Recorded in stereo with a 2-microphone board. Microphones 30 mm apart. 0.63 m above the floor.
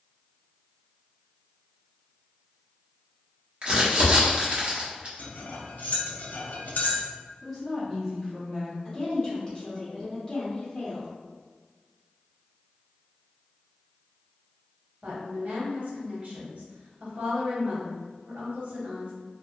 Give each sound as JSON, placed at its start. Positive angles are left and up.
{"t": 3.6, "sound": "crumpling", "side_deg": -35, "distance_m": 0.9}
{"t": 5.2, "sound": "cutlery clinking", "side_deg": 70, "distance_m": 0.6}
{"t": 7.4, "sound": "a woman speaking", "side_deg": -10, "distance_m": 0.8}
{"t": 8.8, "sound": "a woman speaking", "side_deg": 20, "distance_m": 0.7}
{"t": 15.0, "sound": "a woman speaking", "side_deg": -60, "distance_m": 1.0}